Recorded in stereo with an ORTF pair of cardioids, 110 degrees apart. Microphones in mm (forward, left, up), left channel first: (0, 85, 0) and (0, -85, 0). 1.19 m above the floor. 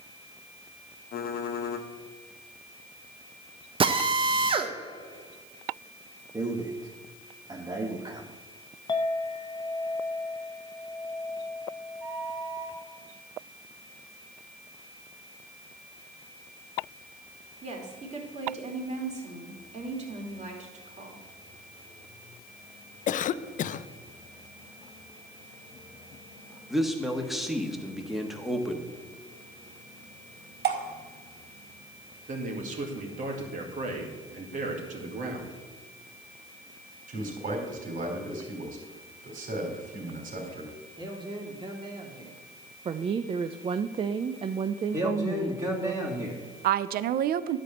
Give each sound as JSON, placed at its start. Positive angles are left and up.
{"t": 1.1, "sound": "typing on a keyboard", "azimuth_deg": 60, "distance_m": 1.2}
{"t": 3.8, "sound": "a drill", "azimuth_deg": -30, "distance_m": 1.0}
{"t": 6.3, "sound": "a man speaking", "azimuth_deg": -20, "distance_m": 1.3}
{"t": 8.9, "sound": "a clink", "azimuth_deg": 25, "distance_m": 1.0}
{"t": 12.0, "sound": "a flute", "azimuth_deg": 5, "distance_m": 3.0}
{"t": 17.6, "sound": "a woman speaking", "azimuth_deg": -40, "distance_m": 3.0}
{"t": 23.1, "sound": "a cough", "azimuth_deg": 50, "distance_m": 0.6}
{"t": 26.7, "sound": "a man speaking", "azimuth_deg": 0, "distance_m": 1.6}
{"t": 30.6, "sound": "dripping", "azimuth_deg": -65, "distance_m": 4.0}
{"t": 32.3, "sound": "a man speaking", "azimuth_deg": -50, "distance_m": 2.5}
{"t": 37.1, "sound": "a man speaking", "azimuth_deg": -55, "distance_m": 3.5}
{"t": 41.0, "sound": "a man speaking", "azimuth_deg": -25, "distance_m": 2.5}
{"t": 42.9, "sound": "a woman speaking", "azimuth_deg": -35, "distance_m": 0.5}
{"t": 44.9, "sound": "a man speaking", "azimuth_deg": -15, "distance_m": 2.5}
{"t": 46.6, "sound": "a woman speaking", "azimuth_deg": -65, "distance_m": 0.6}